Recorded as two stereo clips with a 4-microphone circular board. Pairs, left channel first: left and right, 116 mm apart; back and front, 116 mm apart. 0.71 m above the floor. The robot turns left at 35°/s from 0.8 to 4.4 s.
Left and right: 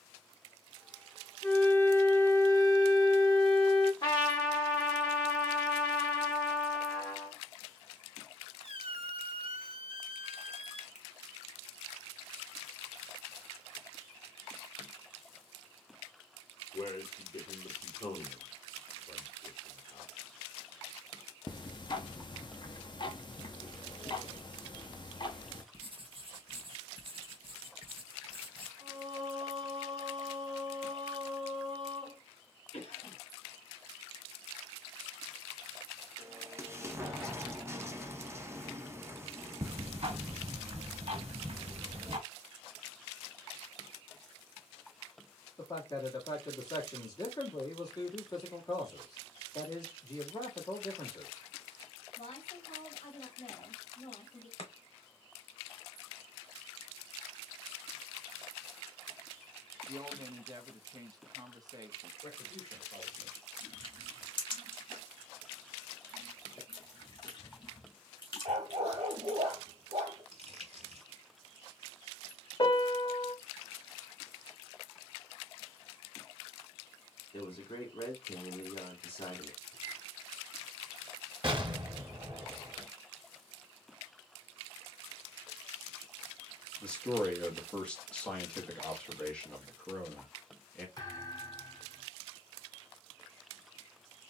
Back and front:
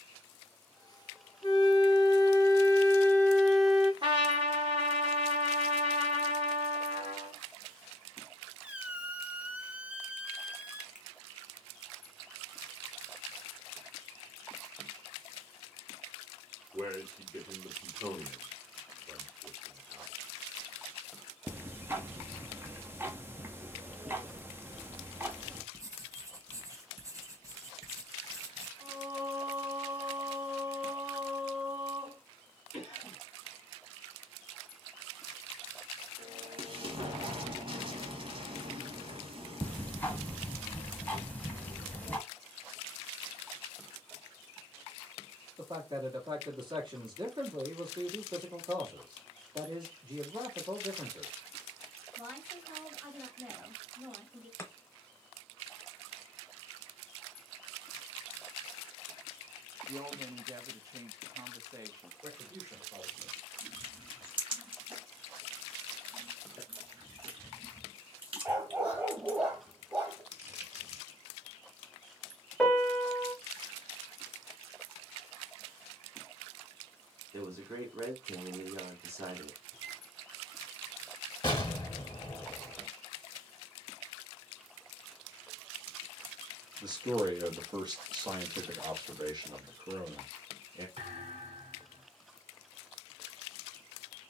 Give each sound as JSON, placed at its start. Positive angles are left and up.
{"t": 1.4, "sound": "a flute", "azimuth_deg": 170, "distance_m": 0.7}
{"t": 4.0, "sound": "a trumpet", "azimuth_deg": 45, "distance_m": 1.4}
{"t": 8.6, "sound": "a squeak", "azimuth_deg": -75, "distance_m": 0.5}
{"t": 10.9, "sound": "a finger snap", "azimuth_deg": 85, "distance_m": 0.9}
{"t": 16.7, "sound": "a man speaking", "azimuth_deg": 50, "distance_m": 2.5}
{"t": 21.5, "sound": "ticking", "azimuth_deg": 65, "distance_m": 0.6}
{"t": 25.7, "sound": "writing", "azimuth_deg": -60, "distance_m": 0.7}
{"t": 28.8, "sound": "singing", "azimuth_deg": -70, "distance_m": 1.8}
{"t": 32.7, "sound": "a cough", "azimuth_deg": 75, "distance_m": 2.5}
{"t": 36.2, "sound": "an explosion", "azimuth_deg": -25, "distance_m": 0.9}
{"t": 39.6, "sound": "ticking", "azimuth_deg": -105, "distance_m": 1.2}
{"t": 45.6, "sound": "a man speaking", "azimuth_deg": 40, "distance_m": 1.4}
{"t": 52.2, "sound": "a woman speaking", "azimuth_deg": 80, "distance_m": 1.6}
{"t": 54.6, "sound": "chopping", "azimuth_deg": 115, "distance_m": 0.8}
{"t": 59.9, "sound": "a woman speaking", "azimuth_deg": -50, "distance_m": 0.7}
{"t": 62.2, "sound": "a man speaking", "azimuth_deg": 65, "distance_m": 1.8}
{"t": 63.6, "sound": "crushing", "azimuth_deg": 45, "distance_m": 1.3}
{"t": 68.5, "sound": "a dog barking", "azimuth_deg": -75, "distance_m": 1.4}
{"t": 70.3, "sound": "crumpling", "azimuth_deg": -65, "distance_m": 1.5}
{"t": 72.6, "sound": "a piano", "azimuth_deg": 100, "distance_m": 1.0}
{"t": 77.3, "sound": "a man speaking", "azimuth_deg": 60, "distance_m": 2.5}
{"t": 79.7, "sound": "a microwave", "azimuth_deg": 60, "distance_m": 1.1}
{"t": 81.4, "sound": "an explosion", "azimuth_deg": -135, "distance_m": 1.1}
{"t": 86.8, "sound": "a man speaking", "azimuth_deg": 15, "distance_m": 0.9}
{"t": 91.0, "sound": "a thud", "azimuth_deg": 35, "distance_m": 1.4}